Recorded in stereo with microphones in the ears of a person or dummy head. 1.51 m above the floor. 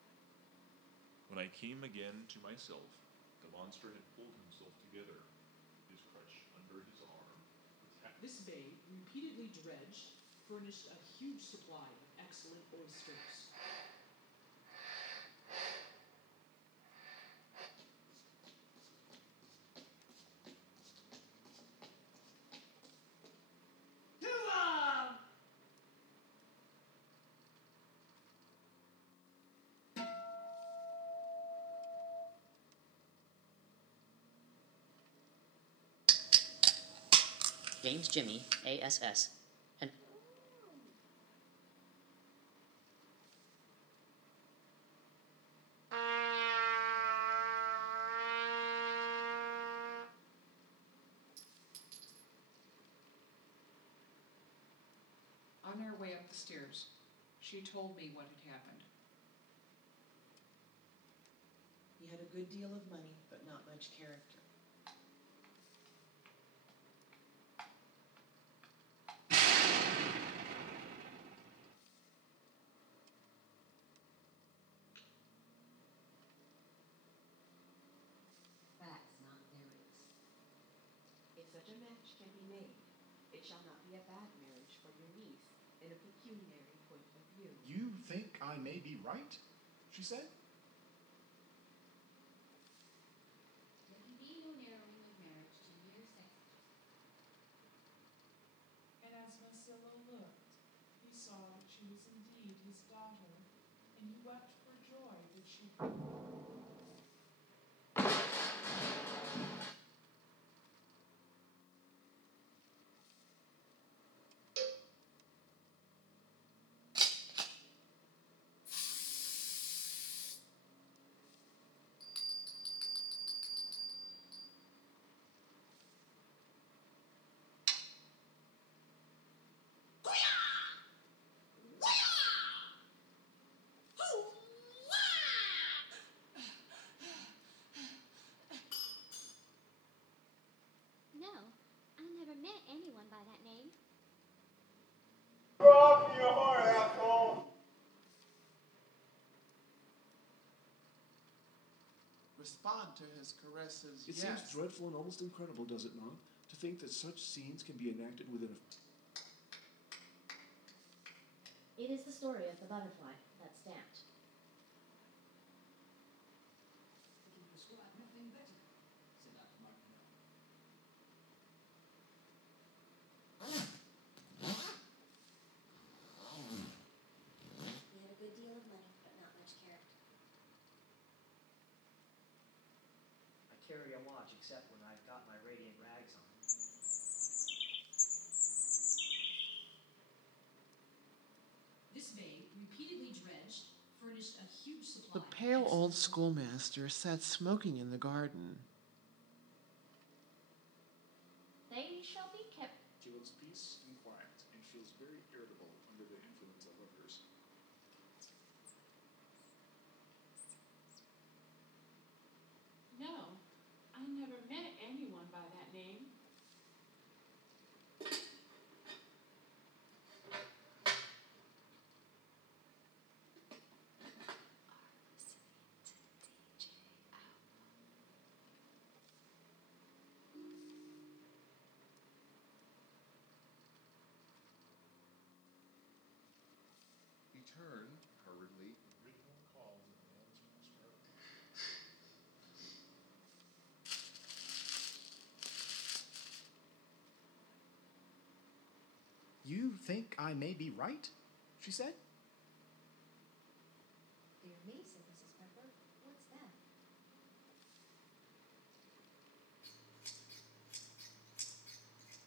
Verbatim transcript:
When I came again to myself, the monster had pulled himself together, his crutch under his arm. This bay, repeatedly dredged, furnished a huge supply of excellent oysters. James Jimmy, A S S, and on our way up the stairs, she told me what had happened. He had a good deal of money, but not much character. Such a match can be made. It shall not be a bad marriage for your niece in a pecuniary point of view. You think I may be right? She said. There can be no narrowing of marriage to mere sexes. And as Marcelo looked, he saw that she was indeed his daughter, and he wept for joy that she anyone by that name. Drop your heart, asshole! Respond to his caresses. It yes. seems dreadful and almost incredible, does it not, to think that such scenes can be enacted within a... It is the story of the butterfly that's stamped. I can prescribe nothing better, said Doctor Martin. He had a good deal of money, but not much character. I carry a watch except when I've got my radiant rags on. This bay, repeatedly dredged, furnished a huge supply. The pale old schoolmaster sat smoking in the garden. They shall be kept. She looks peace and quiet, and feels very irritable under the influence of others. No, I never met anyone by that name. Turned hurriedly, original calls of the man's prosperity. You think I may be right? She said. Dear me, said Missus Pepper. What's that?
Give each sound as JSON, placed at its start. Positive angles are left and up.
{"t": 1.3, "sound": "a man speaking", "side_deg": -50, "distance_m": 0.6}
{"t": 8.2, "sound": "a woman speaking", "side_deg": 70, "distance_m": 2.5}
{"t": 12.9, "sound": "breathing", "side_deg": -40, "distance_m": 1.2}
{"t": 17.8, "sound": "footsteps", "side_deg": -30, "distance_m": 3.0}
{"t": 24.2, "sound": "a shout", "side_deg": 60, "distance_m": 2.5}
{"t": 30.0, "sound": "a guitar", "side_deg": 60, "distance_m": 2.0}
{"t": 36.1, "sound": "a pop", "side_deg": -30, "distance_m": 0.5}
{"t": 37.8, "sound": "a man speaking", "side_deg": -35, "distance_m": 0.8}
{"t": 40.0, "sound": "a cat meowing", "side_deg": -20, "distance_m": 6.5}
{"t": 45.9, "sound": "a trumpet", "side_deg": -65, "distance_m": 1.2}
{"t": 51.4, "sound": "a clink", "side_deg": -60, "distance_m": 3.0}
{"t": 55.6, "sound": "a woman speaking", "side_deg": 65, "distance_m": 2.5}
{"t": 62.0, "sound": "a woman speaking", "side_deg": 10, "distance_m": 2.5}
{"t": 64.9, "sound": "typing on a keyboard", "side_deg": -5, "distance_m": 1.3}
{"t": 69.3, "sound": "an explosion", "side_deg": -50, "distance_m": 3.0}
{"t": 75.0, "sound": "tapping", "side_deg": 20, "distance_m": 3.5}
{"t": 78.8, "sound": "a woman speaking", "side_deg": 15, "distance_m": 4.5}
{"t": 81.4, "sound": "a woman speaking", "side_deg": -5, "distance_m": 1.8}
{"t": 87.6, "sound": "a man speaking", "side_deg": -40, "distance_m": 1.6}
{"t": 93.9, "sound": "a woman speaking", "side_deg": 70, "distance_m": 5.5}
{"t": 99.0, "sound": "a woman speaking", "side_deg": 45, "distance_m": 6.0}
{"t": 105.8, "sound": "an explosion", "side_deg": -15, "distance_m": 1.3}
{"t": 108.0, "sound": "crushing", "side_deg": 15, "distance_m": 0.9}
{"t": 114.6, "sound": "a cowbell", "side_deg": -70, "distance_m": 1.5}
{"t": 117.0, "sound": "a camera shutter", "side_deg": -25, "distance_m": 1.1}
{"t": 118.7, "sound": "a hiss", "side_deg": 55, "distance_m": 1.0}
{"t": 122.0, "sound": "a bell", "side_deg": 5, "distance_m": 2.5}
{"t": 127.7, "sound": "sawing", "side_deg": -65, "distance_m": 1.2}
{"t": 130.0, "sound": "a shout", "side_deg": 70, "distance_m": 2.0}
{"t": 135.9, "sound": "breathing", "side_deg": -75, "distance_m": 2.0}
{"t": 138.7, "sound": "breaking glass", "side_deg": 75, "distance_m": 8.5}
{"t": 141.1, "sound": "a woman speaking", "side_deg": -10, "distance_m": 0.8}
{"t": 145.6, "sound": "a shout", "side_deg": 5, "distance_m": 1.1}
{"t": 152.4, "sound": "a woman speaking", "side_deg": -80, "distance_m": 1.9}
{"t": 154.1, "sound": "a man speaking", "side_deg": 45, "distance_m": 1.1}
{"t": 158.7, "sound": "a clap", "side_deg": 80, "distance_m": 3.0}
{"t": 161.8, "sound": "a woman speaking", "side_deg": -35, "distance_m": 1.9}
{"t": 167.2, "sound": "a man speaking", "side_deg": 60, "distance_m": 9.5}
{"t": 173.4, "sound": "a zipper", "side_deg": 30, "distance_m": 0.9}
{"t": 177.9, "sound": "a woman speaking", "side_deg": 45, "distance_m": 3.5}
{"t": 183.5, "sound": "a man speaking", "side_deg": 30, "distance_m": 3.5}
{"t": 186.4, "sound": "a bird", "side_deg": 35, "distance_m": 0.5}
{"t": 187.9, "sound": "a bird", "side_deg": 70, "distance_m": 1.2}
{"t": 191.9, "sound": "a woman speaking", "side_deg": 70, "distance_m": 8.0}
{"t": 195.1, "sound": "a woman speaking", "side_deg": -75, "distance_m": 0.5}
{"t": 201.7, "sound": "a woman speaking", "side_deg": -25, "distance_m": 1.9}
{"t": 203.0, "sound": "a man speaking", "side_deg": 60, "distance_m": 3.0}
{"t": 207.9, "sound": "whispering", "side_deg": 65, "distance_m": 1.6}
{"t": 212.9, "sound": "a woman speaking", "side_deg": 5, "distance_m": 5.0}
{"t": 218.0, "sound": "dishes clattering", "side_deg": -25, "distance_m": 1.9}
{"t": 224.7, "sound": "whispering", "side_deg": -85, "distance_m": 3.0}
{"t": 230.3, "sound": "a ringtone", "side_deg": 40, "distance_m": 7.0}
{"t": 237.3, "sound": "a man speaking", "side_deg": 65, "distance_m": 0.9}
{"t": 238.8, "sound": "a man speaking", "side_deg": -20, "distance_m": 6.5}
{"t": 241.0, "sound": "breathing", "side_deg": 85, "distance_m": 9.5}
{"t": 243.8, "sound": "crumpling", "side_deg": 70, "distance_m": 0.7}
{"t": 249.4, "sound": "a man speaking", "side_deg": 55, "distance_m": 0.5}
{"t": 254.4, "sound": "a woman speaking", "side_deg": -20, "distance_m": 2.5}
{"t": 259.6, "sound": "scissors", "side_deg": 15, "distance_m": 4.0}